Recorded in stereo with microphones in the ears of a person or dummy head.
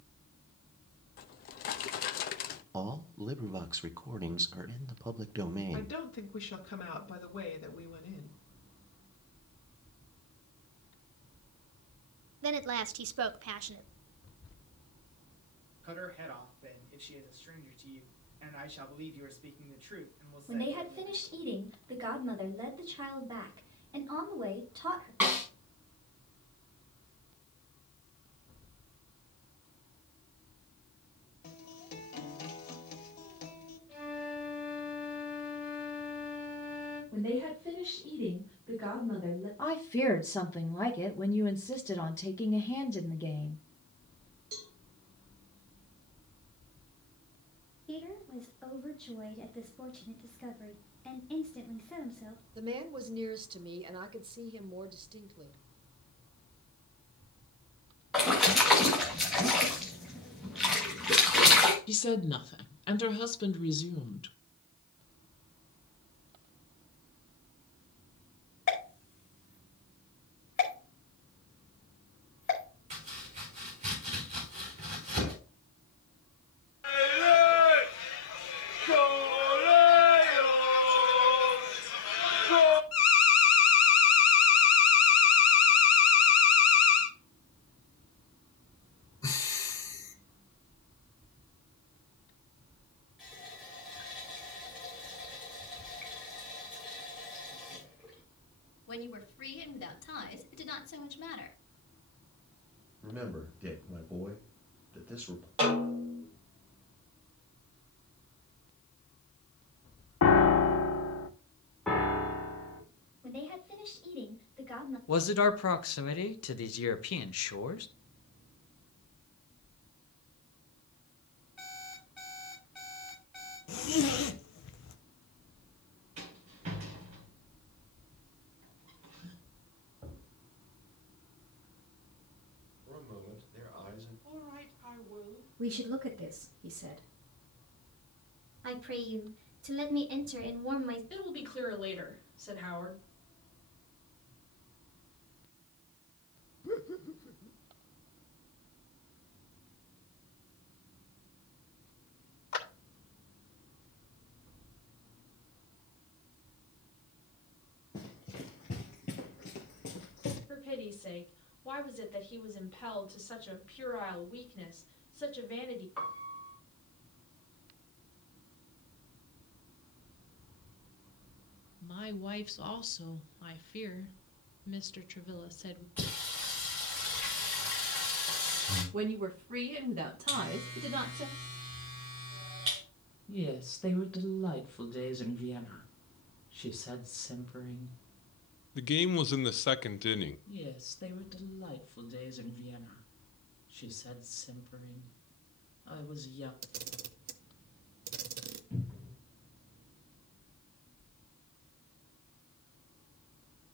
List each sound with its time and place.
1.2 s a drawer: 45° left (ahead or behind), 0.7 m
2.7 s a man speaking: 20° right (ahead or behind), 0.8 m
5.7 s a woman speaking: 65° left (ahead or behind), 1.5 m
12.4 s a woman speaking: 80° right, 0.6 m
15.8 s a man speaking: 30° right (ahead or behind), 3 m
20.5 s a woman speaking: 20° right (ahead or behind), 2.5 m
25.2 s a snare drum: 10° right (ahead or behind), 4.5 m
31.4 s a guitar: 50° left (ahead or behind), 1.9 m
33.9 s a flute: centre (ahead or behind), 5 m
37.1 s a woman speaking: 15° right (ahead or behind), 4.5 m
39.6 s a woman speaking: 10° left (ahead or behind), 1.0 m
44.5 s a cowbell: 55° right (ahead or behind), 1.6 m
47.9 s a woman speaking: 5° left (ahead or behind), 1.0 m
52.5 s a woman speaking: 35° right (ahead or behind), 1.0 m
58.1 s a splash: centre (ahead or behind), 1.8 m
61.9 s a woman speaking: 25° left (ahead or behind), 0.7 m
68.7 s a pop: 45° left (ahead or behind), 2.5 m
72.9 s chopping: 30° right (ahead or behind), 4.5 m
76.8 s singing: 70° left (ahead or behind), 0.7 m
82.9 s an alarm: 70° left (ahead or behind), 1.2 m
89.2 s breathing: 15° left (ahead or behind), 1.8 m
93.2 s a running tap: centre (ahead or behind), 3.5 m
98.9 s a woman speaking: 75° left (ahead or behind), 2.5 m
103.0 s a man speaking: 5° right (ahead or behind), 2 m
105.6 s a snare drum: 30° right (ahead or behind), 3 m
110.2 s a piano: 75° left (ahead or behind), 0.7 m
111.9 s a piano: 5° left (ahead or behind), 2 m
113.2 s a woman speaking: centre (ahead or behind), 6.5 m
115.1 s a man speaking: 70° left (ahead or behind), 0.9 m
121.6 s an alarm clock: centre (ahead or behind), 5.5 m
123.7 s a zipper: 60° left (ahead or behind), 0.7 m
126.2 s a rattle: 35° right (ahead or behind), 2 m
130.0 s a thud: 20° right (ahead or behind), 1.6 m
132.9 s a man speaking: 35° right (ahead or behind), 4 m
134.2 s a woman speaking: 30° right (ahead or behind), 3.5 m
135.6 s a woman speaking: 75° right (ahead or behind), 1.6 m
138.6 s a woman speaking: 55° right (ahead or behind), 3 m
141.1 s a woman speaking: 5° left (ahead or behind), 4 m
146.6 s laughter: 20° left (ahead or behind), 0.7 m
152.5 s a clap: 70° left (ahead or behind), 2 m
157.9 s running footsteps: 20° left (ahead or behind), 1.9 m; by 160.4 s 55° left (ahead or behind), 2 m
160.5 s a woman speaking: 10° left (ahead or behind), 3 m
166.0 s a piano: 5° left (ahead or behind), 2.5 m
171.8 s a woman speaking: 40° left (ahead or behind), 0.7 m
176.0 s singing: 10° left (ahead or behind), 3 m
178.9 s a woman speaking: 40° right (ahead or behind), 1.3 m
180.3 s a buzzer: 25° right (ahead or behind), 1.6 m
183.3 s a woman speaking: 10° left (ahead or behind), 1.1 m
188.8 s a man speaking: 55° left (ahead or behind), 0.5 m
190.5 s a woman speaking: 50° left (ahead or behind), 1.4 m
196.6 s a camera shutter: 55° right (ahead or behind), 0.7 m
198.7 s a cupboard door: 10° right (ahead or behind), 6 m